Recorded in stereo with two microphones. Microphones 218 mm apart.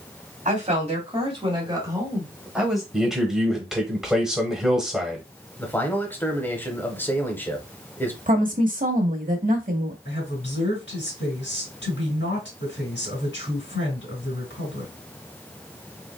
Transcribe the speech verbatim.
I found their cards when I got home. I was... The interview had taken place on the hillside. The final extermination of the sailing ship is... Promise me solemnly that nothing will... I have observed his face to be not the face of a true friend of the Republic.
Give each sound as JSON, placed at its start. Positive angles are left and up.
{"t": 0.5, "sound": "a woman speaking", "side_deg": -35, "distance_m": 1.9}
{"t": 2.9, "sound": "a man speaking", "side_deg": 0, "distance_m": 1.1}
{"t": 5.6, "sound": "a man speaking", "side_deg": 10, "distance_m": 1.0}
{"t": 8.3, "sound": "a woman speaking", "side_deg": -40, "distance_m": 1.2}
{"t": 10.1, "sound": "a woman speaking", "side_deg": 55, "distance_m": 2.5}